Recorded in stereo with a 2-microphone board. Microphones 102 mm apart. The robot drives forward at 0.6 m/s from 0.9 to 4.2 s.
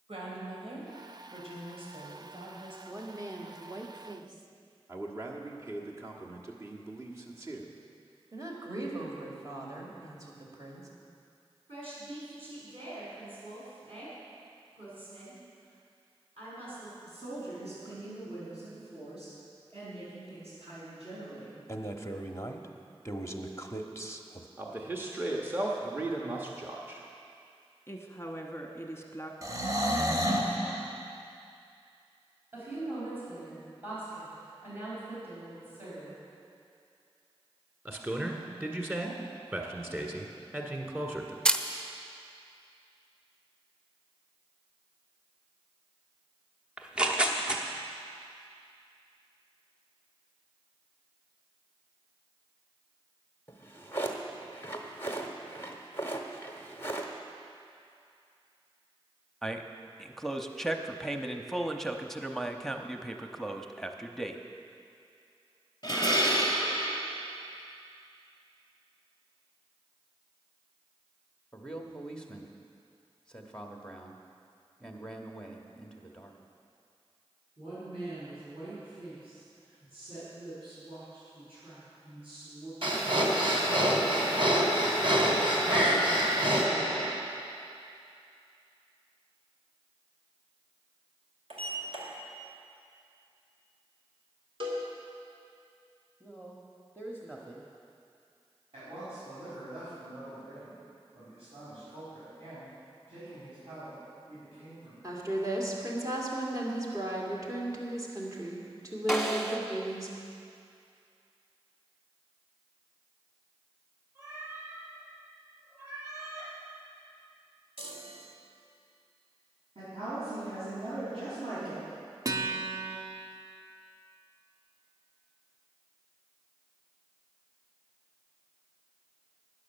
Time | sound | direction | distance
0.1 | a woman speaking | 70° right (ahead or behind) | 3.5 m
2.9 | a woman speaking | 35° right (ahead or behind) | 1.6 m
4.9 | a man speaking | 30° right (ahead or behind) | 1.4 m
8.3 | a woman speaking | 35° right (ahead or behind) | 2.5 m
11.7 | a woman speaking | 70° right (ahead or behind) | 5.5 m
17.0 | a woman speaking | 80° right | 6 m
21.7 | a man speaking | 30° left (ahead or behind) | 1.0 m
24.6 | a man speaking | 20° right (ahead or behind) | 1.0 m
27.9 | a woman speaking | 25° left (ahead or behind) | 0.9 m
29.4 | snoring | 35° right (ahead or behind) | 1.2 m
32.5 | a woman speaking | 20° right (ahead or behind) | 4.5 m
37.9 | a man speaking | 20° right (ahead or behind) | 1.6 m
41.5 | a camera shutter | 10° left (ahead or behind) | 0.6 m
46.8 | tearing paper | 10° right (ahead or behind) | 0.9 m
53.5 | a drawer | 20° left (ahead or behind) | 1.0 m
59.4 | a man speaking | 5° left (ahead or behind) | 0.7 m
65.8 | dishes clattering | 40° left (ahead or behind) | 2 m
71.5 | a man speaking | 10° left (ahead or behind) | 1.2 m
77.6 | a woman speaking | 75° right (ahead or behind) | 5.5 m
82.8 | breathing | 60° right (ahead or behind) | 2 m
85.7 | breathing | 75° right (ahead or behind) | 4.5 m
91.5 | a sliding door | 70° right (ahead or behind) | 2 m
94.6 | a cowbell | 60° right (ahead or behind) | 2.5 m
96.2 | a man speaking | 25° right (ahead or behind) | 1.1 m
98.7 | a man speaking | 75° right (ahead or behind) | 5.5 m
105.0 | a woman speaking | 35° right (ahead or behind) | 2 m
109.1 | a snare drum | centre (ahead or behind) | 1.2 m
114.2 | a cat meowing | 30° right (ahead or behind) | 3.5 m
117.8 | a chime | 70° right (ahead or behind) | 1.3 m
119.8 | a woman speaking | 80° right | 6 m
122.2 | a guitar | 35° right (ahead or behind) | 1.0 m